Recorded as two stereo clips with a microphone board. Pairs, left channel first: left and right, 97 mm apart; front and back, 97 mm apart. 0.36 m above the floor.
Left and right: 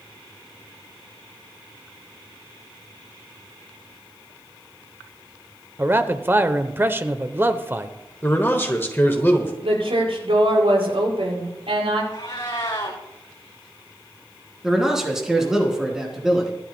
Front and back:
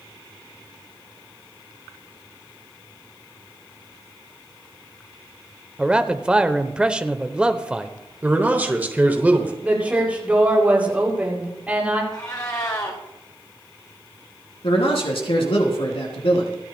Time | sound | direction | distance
5.8 | a man speaking | 115° right | 0.9 m
8.2 | a man speaking | 130° left | 1.3 m
9.6 | a woman speaking | 105° right | 7.5 m
12.1 | a cat meowing | 45° left | 3.5 m
14.6 | a man speaking | 5° right | 3 m